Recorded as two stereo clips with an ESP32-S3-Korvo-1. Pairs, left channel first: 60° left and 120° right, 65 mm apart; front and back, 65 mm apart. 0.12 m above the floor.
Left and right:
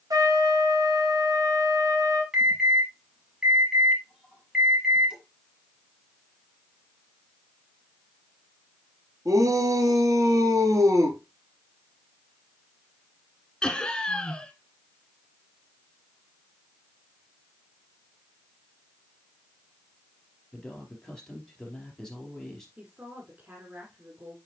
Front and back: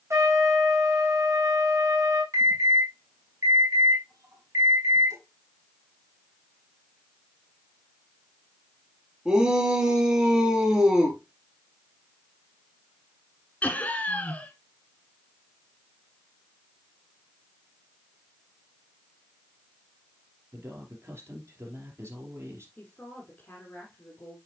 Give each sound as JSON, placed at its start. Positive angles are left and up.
{"t": 0.1, "sound": "a trumpet", "azimuth_deg": -135, "distance_m": 3.0}
{"t": 2.3, "sound": "an alarm", "azimuth_deg": 160, "distance_m": 5.0}
{"t": 9.2, "sound": "a shout", "azimuth_deg": -100, "distance_m": 3.0}
{"t": 13.6, "sound": "laughter", "azimuth_deg": 5, "distance_m": 1.8}
{"t": 20.5, "sound": "a man speaking", "azimuth_deg": 140, "distance_m": 3.0}
{"t": 22.8, "sound": "a woman speaking", "azimuth_deg": -65, "distance_m": 4.5}